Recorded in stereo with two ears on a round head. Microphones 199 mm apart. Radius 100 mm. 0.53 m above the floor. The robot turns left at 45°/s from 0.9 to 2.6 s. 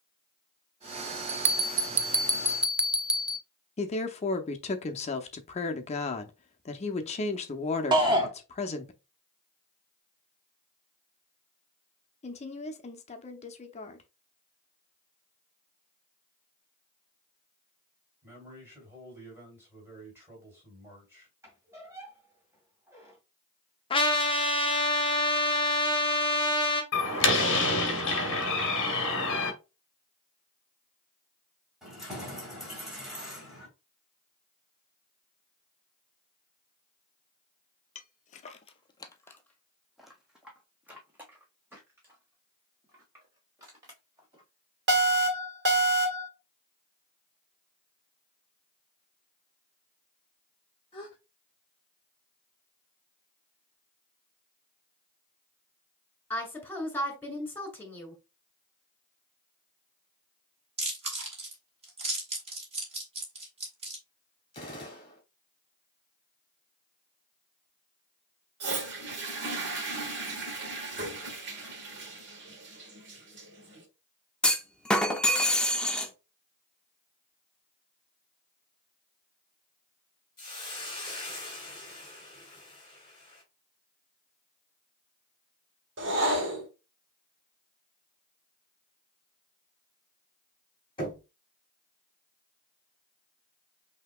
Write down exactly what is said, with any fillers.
He therefore betook himself to prayer to God that he would change the water from its present. Continuous and stubborn disregard. Memory should hold the events of a very troublesome march. I suppose I've been insulting you.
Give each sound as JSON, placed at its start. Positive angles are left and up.
{"t": 1.3, "sound": "a bell", "side_deg": -55, "distance_m": 0.6}
{"t": 3.8, "sound": "a woman speaking", "side_deg": 30, "distance_m": 0.7}
{"t": 7.9, "sound": "a shout", "side_deg": -20, "distance_m": 0.8}
{"t": 12.2, "sound": "a woman speaking", "side_deg": 30, "distance_m": 0.7}
{"t": 18.2, "sound": "a man speaking", "side_deg": -10, "distance_m": 3.5}
{"t": 21.4, "sound": "a squeak", "side_deg": -10, "distance_m": 2.0}
{"t": 23.9, "sound": "a trumpet", "side_deg": 25, "distance_m": 0.8}
{"t": 26.9, "sound": "a door slam", "side_deg": 55, "distance_m": 0.9}
{"t": 31.8, "sound": "keys jangling", "side_deg": 0, "distance_m": 2.0}
{"t": 38.0, "sound": "footsteps", "side_deg": 35, "distance_m": 0.6}
{"t": 44.9, "sound": "an alarm", "side_deg": -50, "distance_m": 1.7}
{"t": 50.9, "sound": "a gasp", "side_deg": 25, "distance_m": 1.4}
{"t": 56.3, "sound": "a woman speaking", "side_deg": 10, "distance_m": 2.0}
{"t": 60.8, "sound": "chewing", "side_deg": -25, "distance_m": 2.0}
{"t": 64.5, "sound": "a gunshot", "side_deg": 25, "distance_m": 2.0}
{"t": 68.6, "sound": "a toilet flushing", "side_deg": -55, "distance_m": 1.6}
{"t": 74.4, "sound": "a clunk", "side_deg": 5, "distance_m": 0.6}
{"t": 80.4, "sound": "a hiss", "side_deg": 20, "distance_m": 3.5}
{"t": 86.0, "sound": "a whoosh", "side_deg": -55, "distance_m": 1.5}
{"t": 91.0, "sound": "knocking", "side_deg": 20, "distance_m": 2.5}